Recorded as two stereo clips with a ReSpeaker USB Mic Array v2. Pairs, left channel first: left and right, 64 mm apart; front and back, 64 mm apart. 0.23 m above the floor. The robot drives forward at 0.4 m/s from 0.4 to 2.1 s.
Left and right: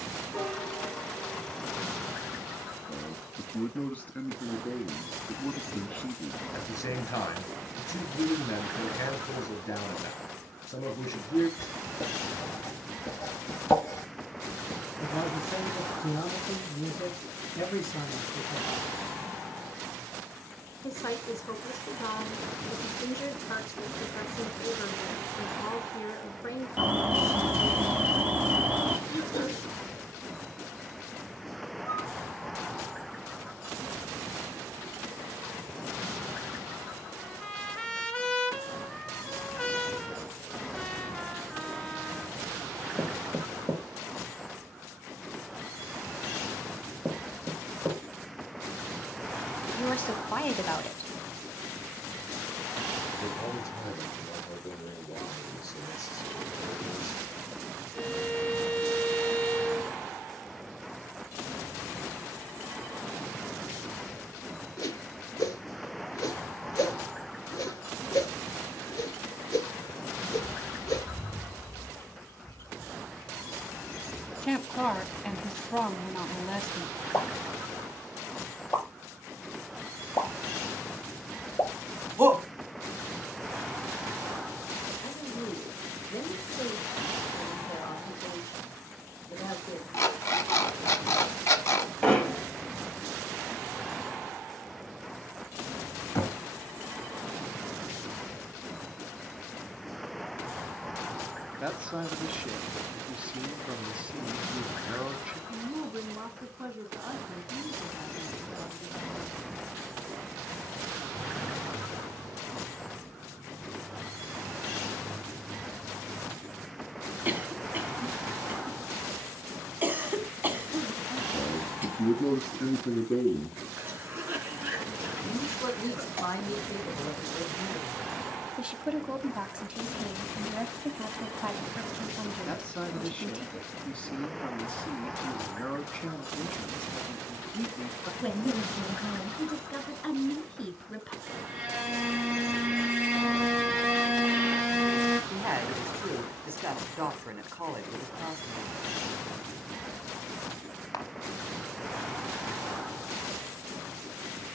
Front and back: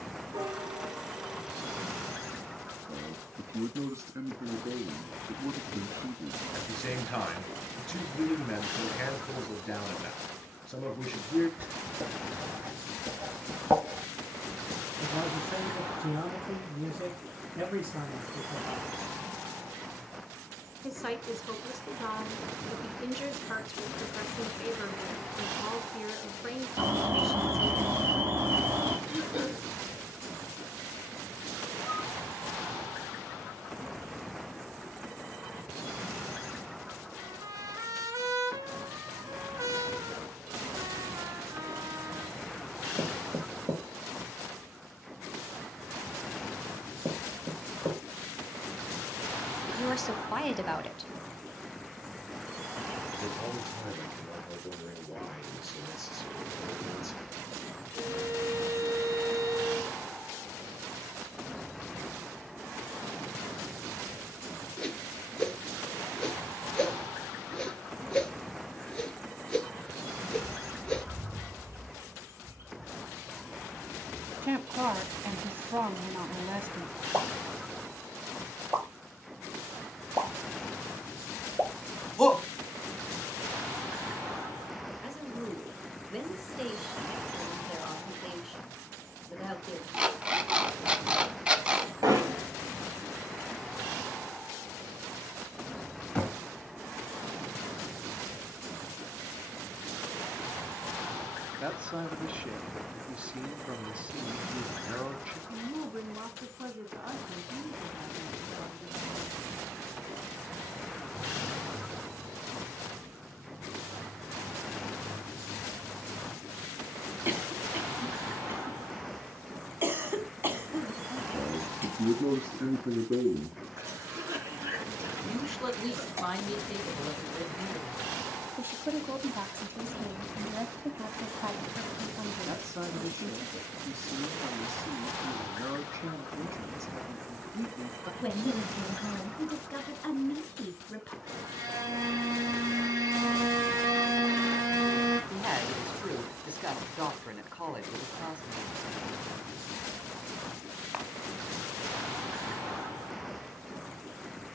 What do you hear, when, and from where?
0.3 s a piano: 170° left, 2.5 m; by 2.3 s 175° left, 3 m
2.9 s a man speaking: 150° left, 1.7 m
6.5 s a man speaking: 80° left, 3 m
11.6 s writing: 120° left, 3 m
15.0 s a man speaking: 125° left, 3 m
20.8 s a woman speaking: 90° left, 2 m
26.8 s an alarm: 155° right, 1.9 m
29.1 s throat clearing: 115° left, 5.5 m
31.9 s a flute: 75° left, 2.5 m
37.2 s a trumpet: 165° left, 2 m
43.0 s knocking: 165° right, 3 m
49.7 s a woman speaking: 85° left, 1.1 m
53.2 s a man speaking: 95° left, 3.5 m
57.9 s a violin: 155° left, 2.5 m
64.8 s a whoosh: 75° left, 1.4 m
70.3 s a bird: 140° left, 2 m
74.4 s a woman speaking: 160° left, 1.3 m
77.1 s a pop: 130° left, 5.5 m
82.2 s a shout: 75° right, 1.2 m
85.0 s a woman speaking: 90° left, 3.5 m
89.9 s an alarm clock: 110° left, 1.3 m
92.0 s hammering: 160° left, 4.5 m
96.2 s knocking: 70° left, 1.5 m
101.6 s a man speaking: 135° right, 1.0 m
105.5 s a woman speaking: 135° right, 2 m
111.1 s footsteps: 80° left, 0.8 m; by 118.2 s 110° left, 5.5 m
117.2 s a cough: 140° right, 2.5 m
121.3 s a man speaking: 135° left, 2.5 m
123.8 s a cough: 150° right, 3 m
125.2 s a woman speaking: 85° left, 2.0 m
128.6 s a woman speaking: 155° right, 1.3 m
132.4 s a man speaking: 155° left, 1.8 m
138.2 s a woman speaking: 45° left, 1.7 m
141.3 s a violin: 165° right, 4 m
145.3 s a woman speaking: 120° right, 1.5 m
150.9 s a camera shutter: 105° left, 1.2 m